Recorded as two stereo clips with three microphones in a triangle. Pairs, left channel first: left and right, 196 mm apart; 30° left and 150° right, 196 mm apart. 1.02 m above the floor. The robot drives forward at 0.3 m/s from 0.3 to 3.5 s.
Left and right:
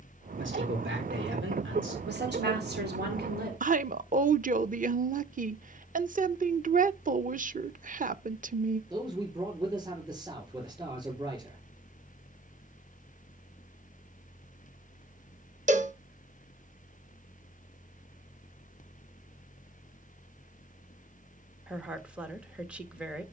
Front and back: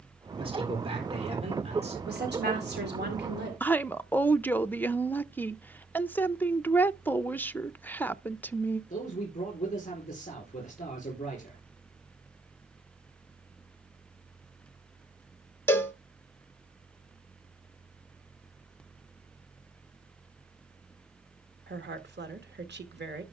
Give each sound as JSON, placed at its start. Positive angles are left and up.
{"t": 0.4, "sound": "a man speaking", "azimuth_deg": -85, "distance_m": 4.0}
{"t": 2.0, "sound": "a woman speaking", "azimuth_deg": -120, "distance_m": 3.5}
{"t": 3.6, "sound": "a woman speaking", "azimuth_deg": -50, "distance_m": 0.5}
{"t": 8.9, "sound": "a man speaking", "azimuth_deg": -20, "distance_m": 4.0}
{"t": 15.7, "sound": "a cowbell", "azimuth_deg": -50, "distance_m": 1.2}
{"t": 21.7, "sound": "a woman speaking", "azimuth_deg": -175, "distance_m": 1.3}